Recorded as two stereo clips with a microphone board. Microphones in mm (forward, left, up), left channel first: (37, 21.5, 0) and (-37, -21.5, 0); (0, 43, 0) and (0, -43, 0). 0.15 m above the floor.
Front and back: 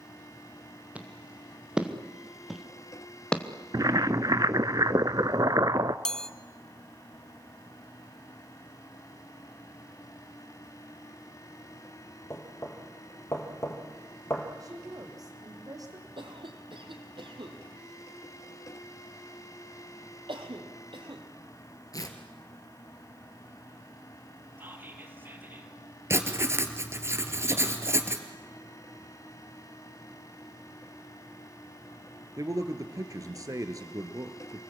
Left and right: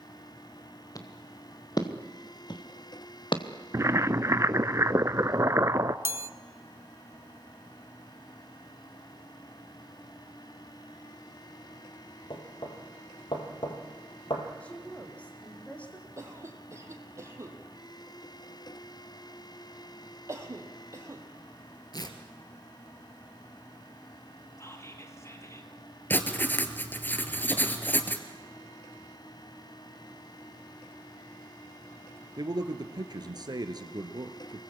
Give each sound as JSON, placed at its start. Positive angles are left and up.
{"t": 0.9, "sound": "footsteps", "azimuth_deg": 135, "distance_m": 3.5}
{"t": 3.7, "sound": "boiling", "azimuth_deg": -130, "distance_m": 0.7}
{"t": 6.0, "sound": "a chime", "azimuth_deg": -50, "distance_m": 0.7}
{"t": 12.3, "sound": "knocking", "azimuth_deg": 85, "distance_m": 3.5}
{"t": 14.6, "sound": "a woman speaking", "azimuth_deg": 165, "distance_m": 6.5}
{"t": 16.2, "sound": "a cough", "azimuth_deg": -145, "distance_m": 5.0}
{"t": 21.9, "sound": "tearing paper", "azimuth_deg": 65, "distance_m": 3.0}
{"t": 24.6, "sound": "whispering", "azimuth_deg": 145, "distance_m": 4.5}
{"t": 26.1, "sound": "writing", "azimuth_deg": 155, "distance_m": 2.0}
{"t": 32.4, "sound": "a man speaking", "azimuth_deg": -110, "distance_m": 2.5}